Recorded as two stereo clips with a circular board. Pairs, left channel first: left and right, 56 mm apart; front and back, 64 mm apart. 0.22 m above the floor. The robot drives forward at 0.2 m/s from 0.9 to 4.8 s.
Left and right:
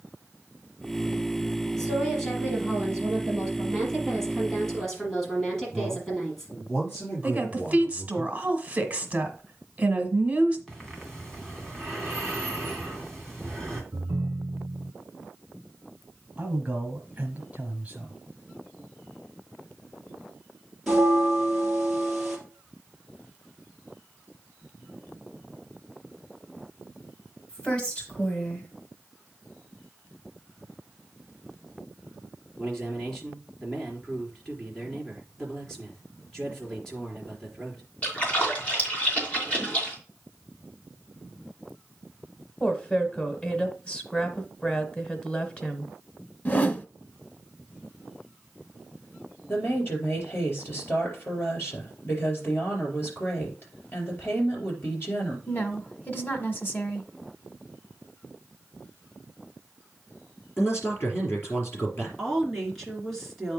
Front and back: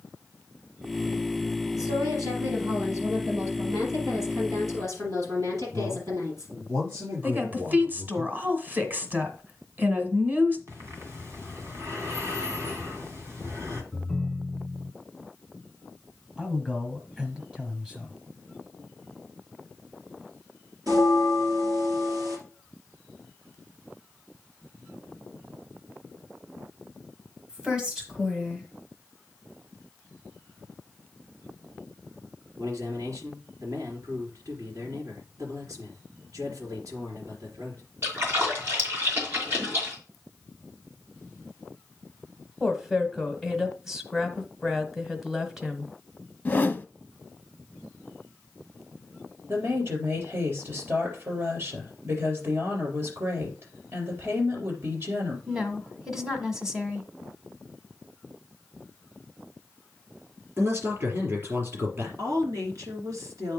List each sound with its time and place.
1.8 s a woman speaking: 170° left, 4.5 m
5.7 s a man speaking: 150° left, 5 m
7.2 s a woman speaking: 140° right, 1.5 m
10.7 s breathing: 170° left, 2 m
13.9 s a ringtone: 95° right, 0.9 m
16.4 s a man speaking: 115° right, 1.2 m
20.9 s a bell: 175° left, 3 m
27.5 s a woman speaking: 125° left, 1.6 m
32.6 s a man speaking: 170° left, 3.5 m
38.0 s a splash: 145° left, 2.5 m
42.6 s a woman speaking: 100° left, 1.2 m
46.5 s a whoosh: 50° left, 0.6 m
49.5 s a woman speaking: 135° left, 3.5 m
55.5 s a woman speaking: 105° left, 1.4 m
60.6 s a man speaking: 130° left, 3.5 m
62.2 s a woman speaking: 175° left, 2.5 m